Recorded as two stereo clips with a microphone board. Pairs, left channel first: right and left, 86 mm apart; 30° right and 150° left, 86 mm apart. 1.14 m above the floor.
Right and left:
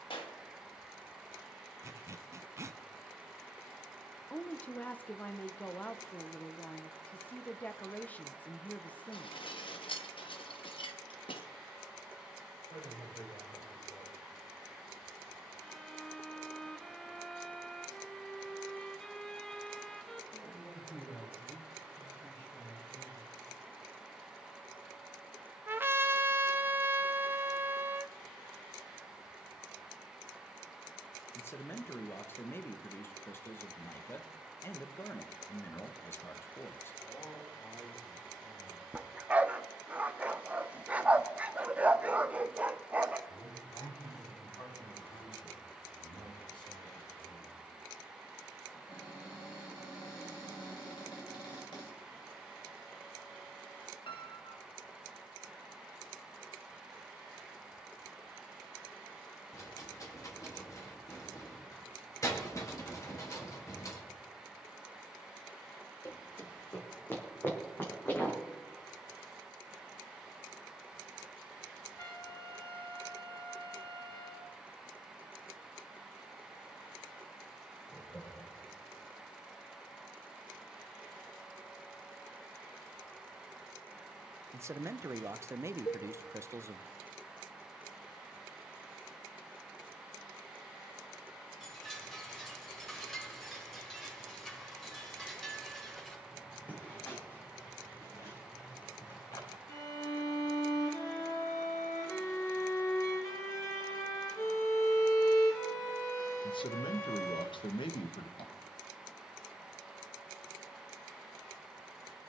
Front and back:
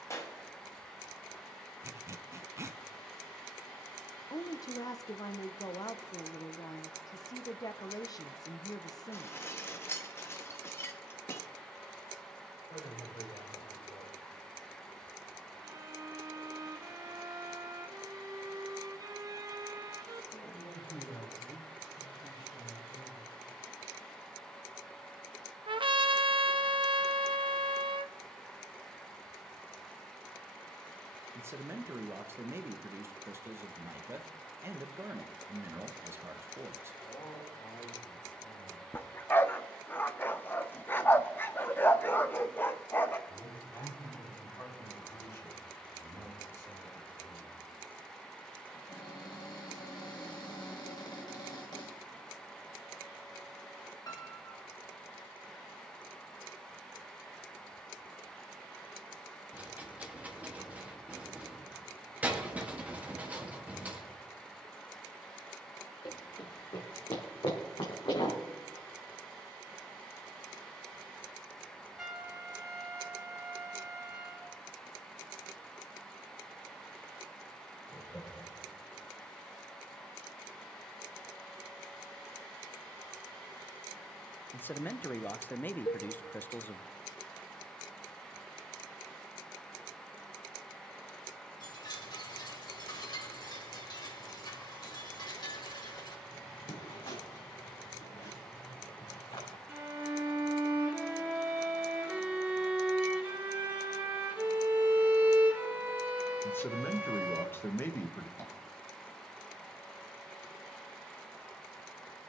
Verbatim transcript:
Only to ask if I may go out for a little while to see the decorations and hear the singing. In sedimentary rocks, there may be produced crystals of mica and of garnet, a mineral as hard as quartz. In sedimentary rocks, there may be produced crystals of In sedimentary rocks, there may be produced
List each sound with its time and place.
0.1 s a clap: 90° right, 1.5 m
1.8 s a zipper: 120° left, 0.5 m
4.3 s a woman speaking: 25° right, 0.8 m
9.1 s dishes clattering: 90° right, 1.0 m
12.7 s a man speaking: 60° right, 5 m
15.6 s a violin: 170° right, 0.6 m
20.3 s a man speaking: 30° right, 5.5 m
25.7 s a trumpet: 155° left, 0.5 m
31.4 s a man speaking: 150° right, 1.0 m
37.0 s a man speaking: 40° right, 3.5 m
38.9 s a dog barking: 20° left, 0.7 m
43.3 s a man speaking: 90° right, 8 m
48.7 s a cupboard door: 65° right, 3.5 m
54.1 s a piano: 75° right, 1.6 m
59.5 s a rattle: 140° right, 2.5 m
66.0 s running footsteps: 40° right, 1.8 m; by 68.4 s 25° right, 4.5 m
72.0 s a trumpet: 125° right, 7 m
77.9 s laughter: 85° right, 8 m
84.5 s a man speaking: 35° left, 0.5 m
85.8 s a cowbell: 65° right, 6.5 m
91.6 s a chime: 5° right, 5 m
96.2 s footsteps: 20° right, 4 m; by 99.6 s 55° right, 5 m
99.7 s a violin: 140° right, 3 m
106.4 s a man speaking: 95° right, 1.1 m
108.4 s tapping: 90° right, 1.5 m